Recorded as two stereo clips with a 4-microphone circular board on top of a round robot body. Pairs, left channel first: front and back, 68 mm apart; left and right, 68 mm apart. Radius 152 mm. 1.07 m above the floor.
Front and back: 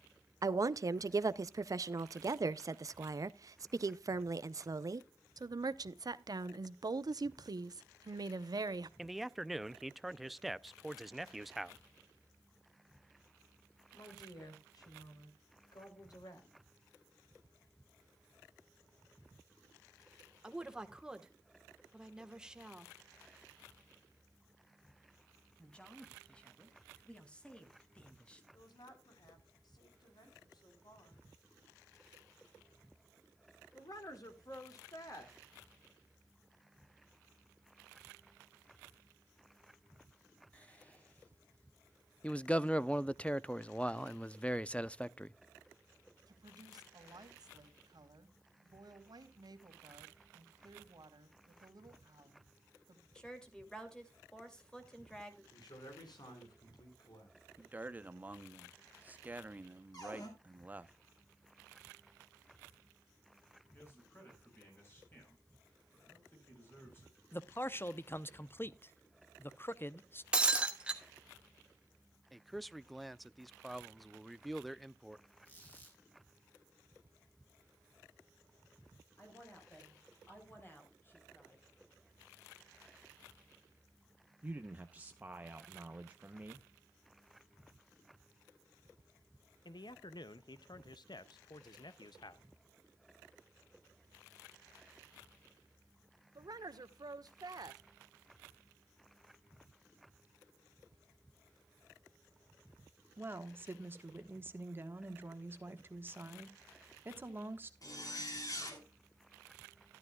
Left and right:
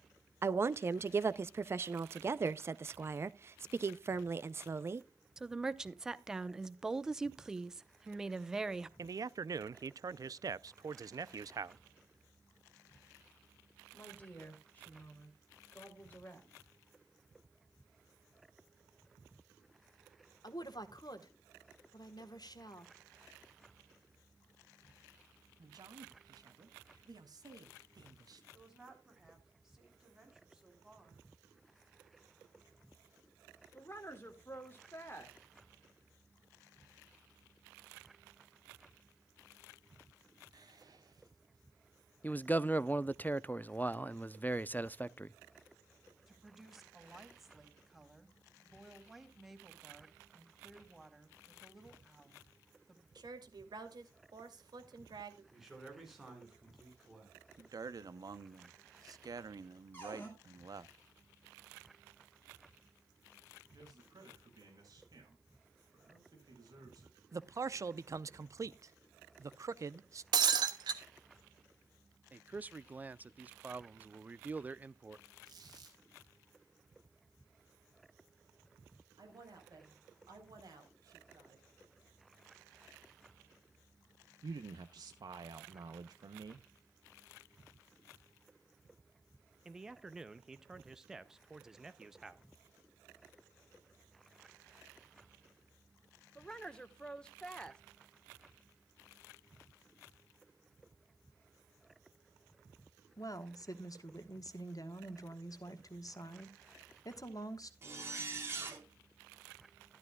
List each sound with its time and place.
0.4 s a woman speaking: 145° right, 0.6 m
5.4 s a woman speaking: 170° right, 0.9 m
9.0 s a man speaking: 90° right, 0.5 m
13.9 s a woman speaking: 25° left, 3 m
20.4 s a woman speaking: 100° left, 1.4 m
25.6 s a man speaking: 75° right, 2.5 m
28.5 s a woman speaking: 10° right, 4 m
33.7 s a woman speaking: 35° left, 2.5 m
40.5 s whispering: 70° right, 3 m
42.2 s a man speaking: 55° left, 0.6 m
46.3 s a woman speaking: 175° right, 2.5 m
53.1 s a woman speaking: 80° right, 2.5 m
55.5 s a man speaking: 5° right, 5 m
57.6 s a man speaking: 115° right, 0.8 m
59.9 s a cupboard door: 30° left, 5 m
63.7 s a man speaking: 60° right, 7.5 m
67.3 s a man speaking: 55° right, 0.8 m
70.3 s breaking glass: 105° right, 1.2 m
72.3 s a man speaking: 85° right, 0.6 m
75.5 s a squeak: 70° right, 4.5 m
79.2 s a woman speaking: 60° right, 5 m
84.4 s a man speaking: 110° right, 0.7 m
89.7 s a man speaking: 5° right, 0.6 m
96.3 s a woman speaking: 170° left, 1.4 m
103.2 s a woman speaking: 120° left, 1.4 m
107.8 s a zipper: 35° right, 2.5 m